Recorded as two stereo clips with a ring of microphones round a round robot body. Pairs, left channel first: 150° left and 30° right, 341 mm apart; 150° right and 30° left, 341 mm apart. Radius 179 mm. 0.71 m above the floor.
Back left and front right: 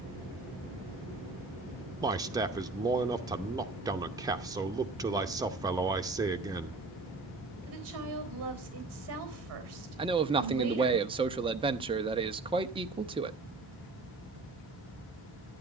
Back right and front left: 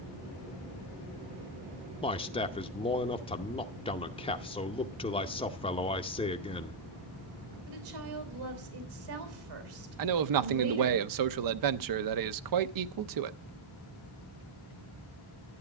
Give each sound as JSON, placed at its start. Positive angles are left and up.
{"t": 2.0, "sound": "a man speaking", "azimuth_deg": -95, "distance_m": 0.8}
{"t": 7.7, "sound": "a woman speaking", "azimuth_deg": 20, "distance_m": 4.0}
{"t": 10.0, "sound": "a man speaking", "azimuth_deg": 45, "distance_m": 0.8}